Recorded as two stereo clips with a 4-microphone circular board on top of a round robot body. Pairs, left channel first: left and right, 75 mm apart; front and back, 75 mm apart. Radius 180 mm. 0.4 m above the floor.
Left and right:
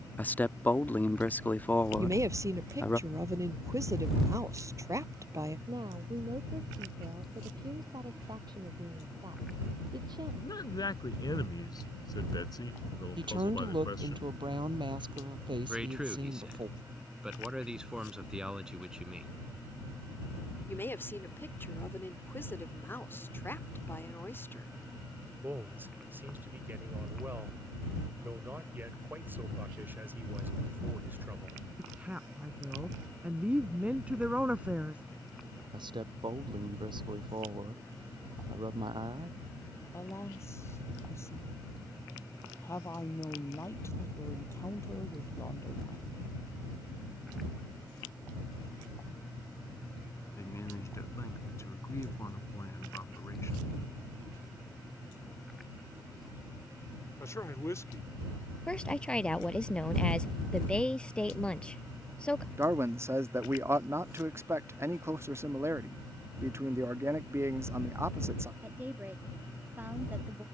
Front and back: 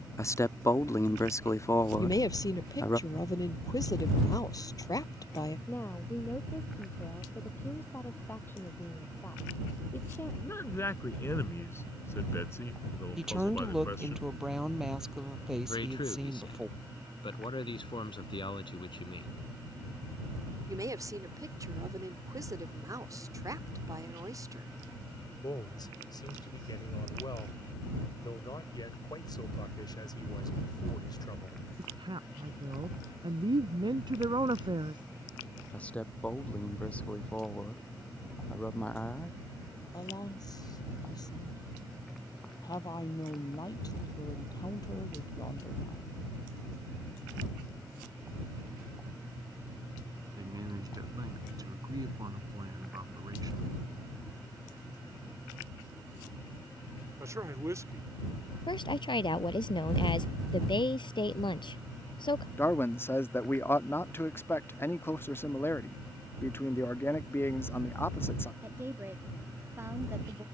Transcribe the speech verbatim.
I stepped boldly and briskly You forward. may have seen a I ru- picture of an inquisitive mouse trapped by a... Now, we note this detail for the king's satisfaction of being attacked. It can't... Not exactly enemies, said Betsy, a little He turned to look question. into a brown mask of a face Very he had true, seen before. But what are these forms of theology which you mean? You may have seen a picture of an inquisitive mouse trapped by an oyster. Bones seems to be getting on well, though not yet quite so buckish as he was before his trouble. It's trapped, my girl, and leave men to their own affairs. I stepped boldly and briskly forward. I rubbed my eye. Alas, I said, have I no light that will encounter with yonder man? They managed at length to agree upon a plan of operation. Let's try whiskey. First, I tried out what is known as the Bay State Lunch. So Darwin says that we ought not to expect any closer similarity between the organic beings on the opposite side. At daybreak, found that the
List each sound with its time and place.
0.2 s a man speaking: 30° left
2.0 s a woman speaking: 40° right
5.7 s a woman speaking: 65° right
10.4 s a man speaking: 55° left
13.2 s a woman speaking: 100° right
15.7 s a man speaking: 10° right
20.7 s a woman speaking: 145° left
25.4 s a man speaking: 25° right
31.8 s a woman speaking: 165° right
35.7 s a man speaking: 75° right
39.9 s a woman speaking: 35° left
50.4 s a man speaking: 145° left
57.2 s a man speaking: 135° left
58.7 s a woman speaking: 10° left
62.6 s a man speaking: 50° right
68.6 s a woman speaking: 140° right